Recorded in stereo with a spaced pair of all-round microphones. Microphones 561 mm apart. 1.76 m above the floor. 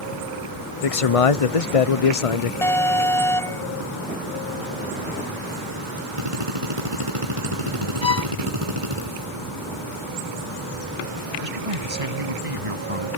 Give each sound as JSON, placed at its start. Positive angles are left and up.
{"t": 0.8, "sound": "a man speaking", "side_deg": 70}
{"t": 2.6, "sound": "an alarm", "side_deg": 5}
{"t": 6.2, "sound": "a drill", "side_deg": -60}
{"t": 8.0, "sound": "a violin", "side_deg": 50}
{"t": 11.4, "sound": "a man speaking", "side_deg": -65}